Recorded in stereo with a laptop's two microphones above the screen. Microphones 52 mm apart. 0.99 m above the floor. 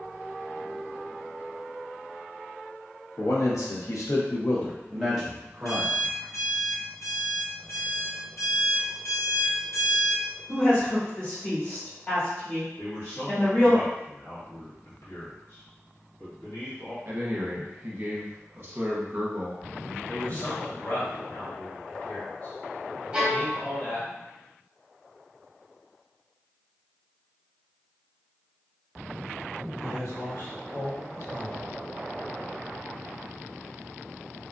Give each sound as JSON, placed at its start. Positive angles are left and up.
{"t": 3.2, "sound": "a man speaking", "side_deg": 75, "distance_m": 0.9}
{"t": 5.7, "sound": "an alarm clock", "side_deg": 60, "distance_m": 0.9}
{"t": 10.5, "sound": "a woman speaking", "side_deg": 30, "distance_m": 1.0}
{"t": 12.8, "sound": "a man speaking", "side_deg": 60, "distance_m": 1.4}
{"t": 17.1, "sound": "a man speaking", "side_deg": -45, "distance_m": 0.8}
{"t": 20.1, "sound": "a man speaking", "side_deg": 35, "distance_m": 1.7}
{"t": 23.1, "sound": "a violin", "side_deg": -20, "distance_m": 0.6}
{"t": 29.8, "sound": "a man speaking", "side_deg": 65, "distance_m": 1.7}